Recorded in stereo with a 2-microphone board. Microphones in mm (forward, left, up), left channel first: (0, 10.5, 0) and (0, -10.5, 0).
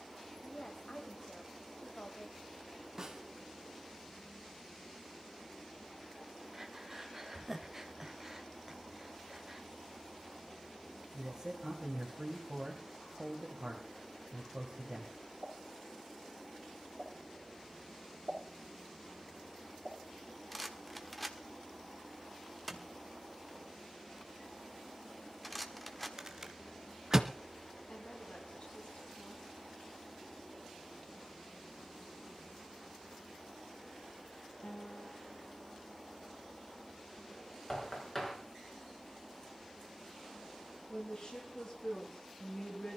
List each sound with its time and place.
0.4 s a woman speaking: 60° left (ahead or behind), 2.5 m
3.0 s a snare drum: 30° right (ahead or behind), 3 m
6.5 s breathing: 15° right (ahead or behind), 2 m
11.1 s a man speaking: 15° right (ahead or behind), 3.5 m
15.4 s a pop: 55° right (ahead or behind), 3.5 m
20.5 s a rattle: 5° left (ahead or behind), 1.4 m
26.2 s a rattle: 25° right (ahead or behind), 1.2 m
27.9 s a woman speaking: 65° left (ahead or behind), 6 m
34.6 s a piano: 70° left (ahead or behind), 3 m
37.7 s knocking: 30° left (ahead or behind), 6 m
40.9 s a woman speaking: 40° left (ahead or behind), 8 m